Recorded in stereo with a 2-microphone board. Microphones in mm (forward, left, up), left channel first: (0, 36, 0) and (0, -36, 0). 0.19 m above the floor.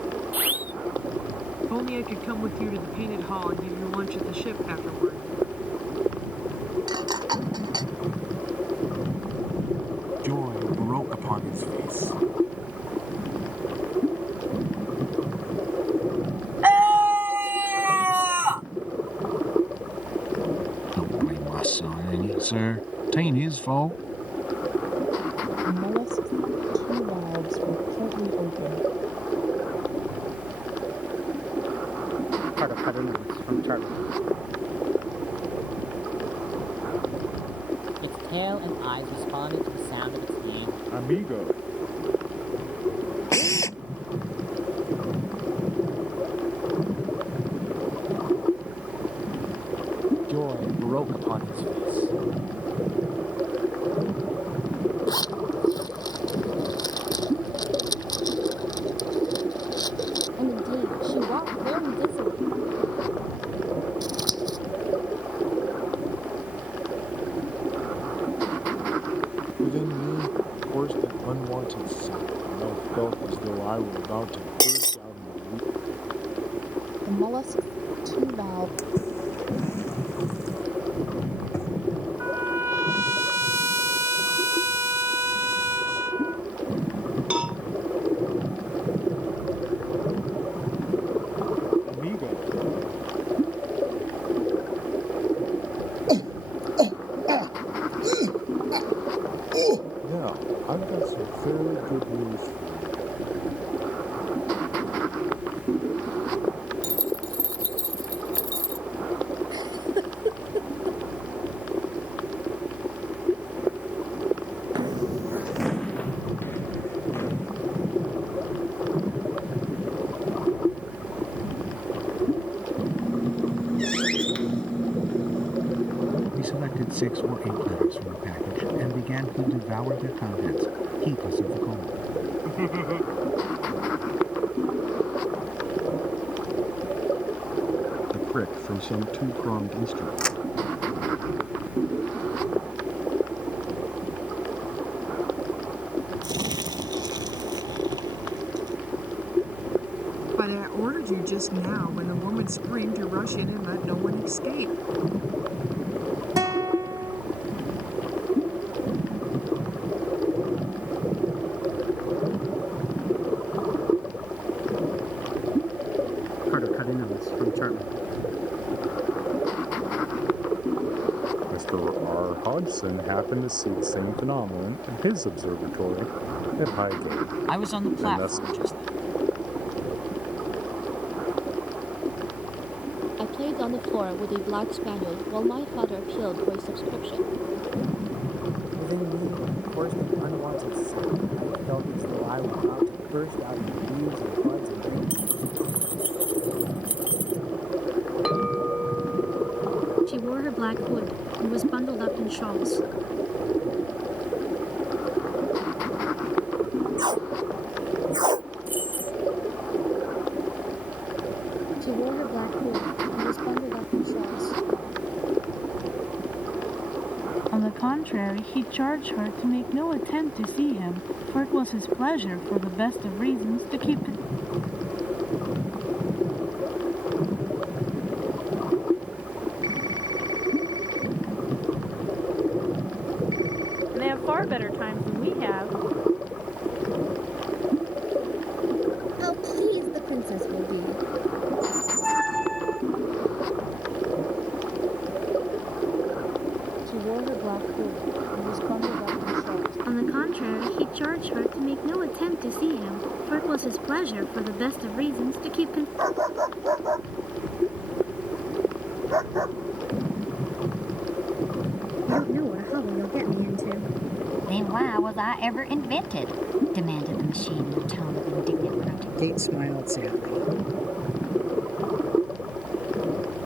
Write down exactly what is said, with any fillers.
If only I could come with you to the painted hall and give you lunch at the ship afterward. Joy broke upon his face. Don't blame my son any, sir. Tain't his fault. The mollusk's two valves were tightly open. Part of Patterns from Charlie. Its tail and eyes responded to the sound of its name. Amigo. Joy broke upon his face. And indeed, she walked very dizzily. Within me coursed an unwanted sound, and I felt as though I were about to burst out in a leap. The mollusk's two valves. I've got some very good news for He selected six or eight letters from the package and began to devour their contents, heedless of the cold. The prick from some two-pronged instrument. But I ordered you just now when the woman screamed to rush in and let no one escape. From Charlie. Mister R. Hodgson happened to see the same phenomenon in his observatory at Highgate. I was on the platform just then. I played on the floor with a black spaniel while my father appealed for a subscription. Within me coursed an unwanted sound. I felt as though I were about to burst out into leaves and buds and dreams. She wore her black hood and was bundled up in shawls. She wore her black hood and was bundled up in shawls. On the contrary, he charged her to make no attempt to see him, for it was his pleasure, for the best of reasons, to keep it. Far better times than we have. How pleased the princess will be. She wore her black hood and was bundled up in shawls. On the contrary, he charged her to make no attempt to see him, for it was his pleasure, for the best of reasons, to keep con- I don't know what hobble you'll get me into. Then why was I ever invented? Demanded the machine in a tone of indignant grunting. Kate smiled sadly.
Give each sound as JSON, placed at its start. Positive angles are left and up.
{"t": 0.3, "sound": "a siren", "side_deg": -25}
{"t": 1.7, "sound": "a woman speaking", "side_deg": -15}
{"t": 6.9, "sound": "dishes clattering", "side_deg": -75}
{"t": 10.2, "sound": "a man speaking", "side_deg": -30}
{"t": 16.6, "sound": "a scream", "side_deg": -30}
{"t": 21.0, "sound": "a man speaking", "side_deg": 20}
{"t": 25.6, "sound": "a woman speaking", "side_deg": -65}
{"t": 32.6, "sound": "a man speaking", "side_deg": -70}
{"t": 38.0, "sound": "a man speaking", "side_deg": -85}
{"t": 40.9, "sound": "a man speaking", "side_deg": -5}
{"t": 43.3, "sound": "a drill", "side_deg": 45}
{"t": 50.3, "sound": "a man speaking", "side_deg": -20}
{"t": 55.1, "sound": "a zipper", "side_deg": 65}
{"t": 60.4, "sound": "a woman speaking", "side_deg": -75}
{"t": 64.0, "sound": "scissors", "side_deg": -70}
{"t": 69.6, "sound": "a man speaking", "side_deg": 15}
{"t": 74.6, "sound": "breaking glass", "side_deg": 80}
{"t": 77.1, "sound": "a woman speaking", "side_deg": -60}
{"t": 78.8, "sound": "a splash", "side_deg": 35}
{"t": 82.2, "sound": "a trumpet", "side_deg": -40}
{"t": 87.3, "sound": "a cowbell", "side_deg": -15}
{"t": 91.8, "sound": "a man speaking", "side_deg": 30}
{"t": 96.1, "sound": "a shout", "side_deg": -65}
{"t": 100.0, "sound": "a man speaking", "side_deg": -50}
{"t": 106.8, "sound": "keys jangling", "side_deg": -55}
{"t": 109.5, "sound": "a giggle", "side_deg": -75}
{"t": 114.8, "sound": "footsteps", "side_deg": -75}
{"t": 123.0, "sound": "a squeak", "side_deg": 15}
{"t": 126.4, "sound": "a man speaking", "side_deg": -20}
{"t": 132.4, "sound": "laughter", "side_deg": -30}
{"t": 138.1, "sound": "a man speaking", "side_deg": 15}
{"t": 140.2, "sound": "a crack", "side_deg": 10}
{"t": 146.2, "sound": "crumpling", "side_deg": -80}
{"t": 150.4, "sound": "a woman speaking", "side_deg": -40}
{"t": 156.4, "sound": "a guitar", "side_deg": -50}
{"t": 166.5, "sound": "a man speaking", "side_deg": 55}
{"t": 171.5, "sound": "a man speaking", "side_deg": -85}
{"t": 177.5, "sound": "a man speaking", "side_deg": 5}
{"t": 183.2, "sound": "a woman speaking", "side_deg": -5}
{"t": 188.8, "sound": "a man speaking", "side_deg": -85}
{"t": 195.1, "sound": "keys jangling", "side_deg": -20}
{"t": 198.2, "sound": "a clink", "side_deg": -5}
{"t": 200.1, "sound": "a woman speaking", "side_deg": 5}
{"t": 207.0, "sound": "tape being pulled", "side_deg": -85}
{"t": 208.7, "sound": "keys jangling", "side_deg": -25}
{"t": 211.8, "sound": "a woman speaking", "side_deg": 60}
{"t": 217.5, "sound": "a woman speaking", "side_deg": 20}
{"t": 229.6, "sound": "a phone ringing", "side_deg": -75}
{"t": 233.9, "sound": "a woman speaking", "side_deg": -25}
{"t": 239.2, "sound": "a woman speaking", "side_deg": -65}
{"t": 241.5, "sound": "a squeak", "side_deg": 5}
{"t": 246.9, "sound": "a woman speaking", "side_deg": -60}
{"t": 249.9, "sound": "a woman speaking", "side_deg": -20}
{"t": 256.0, "sound": "a dog barking", "side_deg": -50}
{"t": 262.1, "sound": "a woman speaking", "side_deg": -40}
{"t": 264.5, "sound": "a woman speaking", "side_deg": 20}
{"t": 269.2, "sound": "a man speaking", "side_deg": -40}